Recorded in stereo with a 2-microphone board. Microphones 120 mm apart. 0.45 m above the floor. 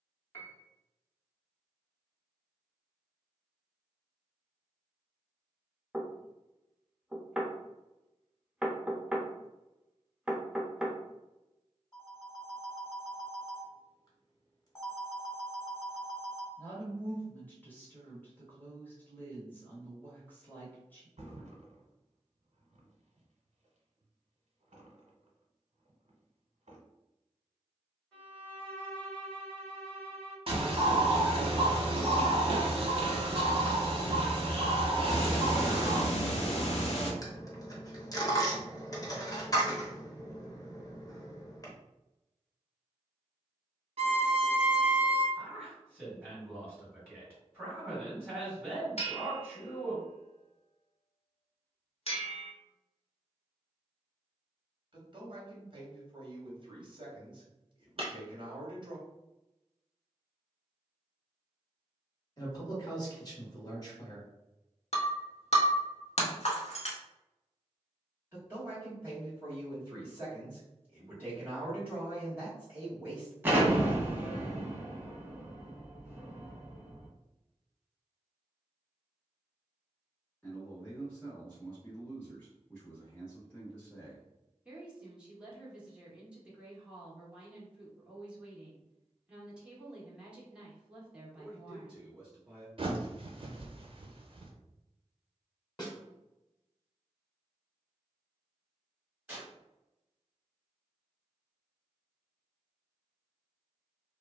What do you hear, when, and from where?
0.3 s a piano: 25° left (ahead or behind), 0.7 m
5.9 s knocking: 10° right (ahead or behind), 0.5 m
11.9 s a phone ringing: 30° left (ahead or behind), 1.0 m
16.6 s a woman speaking: 15° left (ahead or behind), 1.4 m
21.2 s a thud: 80° right, 1.1 m
28.1 s a violin: 5° left (ahead or behind), 1.7 m
30.5 s a bird: 50° right (ahead or behind), 0.8 m
35.0 s ticking: 60° left (ahead or behind), 0.9 m
37.2 s a dropped coin: 30° left (ahead or behind), 0.7 m
44.0 s a violin: 55° right (ahead or behind), 0.6 m
45.4 s a man speaking: 5° right (ahead or behind), 1.9 m
49.0 s a bell: 60° left (ahead or behind), 0.6 m
54.9 s a man speaking: 45° right (ahead or behind), 1.1 m
58.0 s breaking glass: 55° right (ahead or behind), 0.7 m
62.4 s a man speaking: 35° left (ahead or behind), 1.2 m
64.9 s breaking glass: 65° left (ahead or behind), 0.6 m
68.3 s a man speaking: 20° right (ahead or behind), 1.1 m
73.4 s an explosion: 20° right (ahead or behind), 0.7 m
80.4 s a man speaking: 10° left (ahead or behind), 1.1 m
84.7 s a woman speaking: 10° right (ahead or behind), 0.9 m
91.4 s a man speaking: 10° right (ahead or behind), 0.9 m
92.8 s a bird: 50° right (ahead or behind), 0.5 m
95.8 s a snare drum: 35° left (ahead or behind), 0.8 m
99.3 s tearing paper: 15° right (ahead or behind), 1.7 m